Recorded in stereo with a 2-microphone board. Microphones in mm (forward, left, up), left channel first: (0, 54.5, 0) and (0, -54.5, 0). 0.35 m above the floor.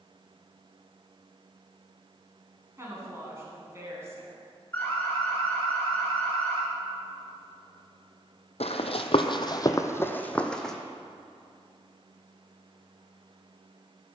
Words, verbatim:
Camouflage embarrassing.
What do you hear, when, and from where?
2.8 s a woman speaking: 25° right (ahead or behind), 3.5 m
4.7 s an alarm: 20° left (ahead or behind), 3.5 m
8.6 s running footsteps: 70° left (ahead or behind), 0.8 m; by 10.8 s 5° left (ahead or behind), 1.2 m